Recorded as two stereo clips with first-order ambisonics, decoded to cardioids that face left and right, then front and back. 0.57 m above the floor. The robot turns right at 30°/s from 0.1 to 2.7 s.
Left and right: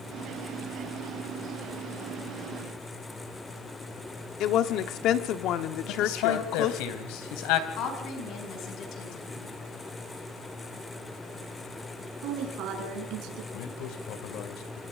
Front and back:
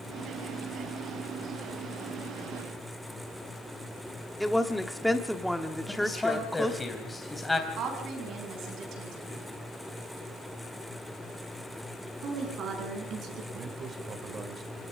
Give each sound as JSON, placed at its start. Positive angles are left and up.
{"t": 4.4, "sound": "a woman speaking", "azimuth_deg": 90, "distance_m": 1.2}
{"t": 5.9, "sound": "a man speaking", "azimuth_deg": 80, "distance_m": 3.0}
{"t": 7.8, "sound": "a woman speaking", "azimuth_deg": 135, "distance_m": 5.0}
{"t": 12.2, "sound": "a woman speaking", "azimuth_deg": -125, "distance_m": 6.5}
{"t": 13.5, "sound": "a man speaking", "azimuth_deg": 120, "distance_m": 1.9}